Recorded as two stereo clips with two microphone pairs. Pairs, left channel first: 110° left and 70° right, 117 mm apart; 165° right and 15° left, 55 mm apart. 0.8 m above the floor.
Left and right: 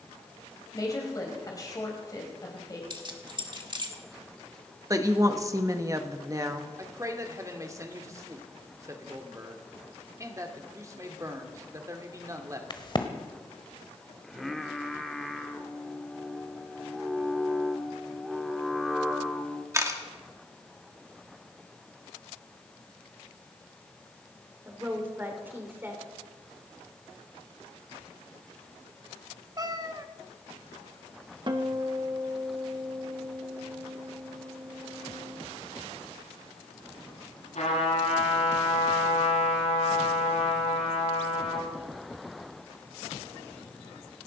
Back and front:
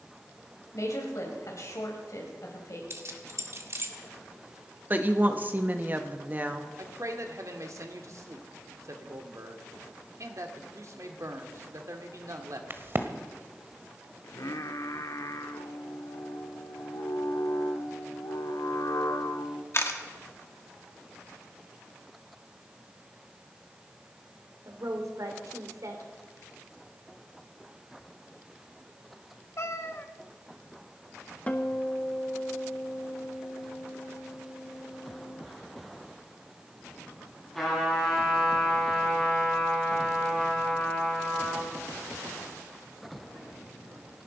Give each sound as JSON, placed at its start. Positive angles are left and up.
{"t": 0.7, "sound": "a woman speaking", "azimuth_deg": 170, "distance_m": 4.0}
{"t": 2.9, "sound": "keys jangling", "azimuth_deg": -20, "distance_m": 1.6}
{"t": 4.9, "sound": "a woman speaking", "azimuth_deg": -25, "distance_m": 1.3}
{"t": 6.8, "sound": "a man speaking", "azimuth_deg": -10, "distance_m": 1.9}
{"t": 12.7, "sound": "a crack", "azimuth_deg": 60, "distance_m": 1.2}
{"t": 14.2, "sound": "singing", "azimuth_deg": -160, "distance_m": 1.1}
{"t": 19.7, "sound": "a camera shutter", "azimuth_deg": -130, "distance_m": 1.5}
{"t": 24.6, "sound": "a woman speaking", "azimuth_deg": 0, "distance_m": 3.0}
{"t": 29.6, "sound": "a cat meowing", "azimuth_deg": -125, "distance_m": 0.9}
{"t": 31.5, "sound": "a guitar", "azimuth_deg": -100, "distance_m": 1.5}
{"t": 37.5, "sound": "a trumpet", "azimuth_deg": 110, "distance_m": 9.0}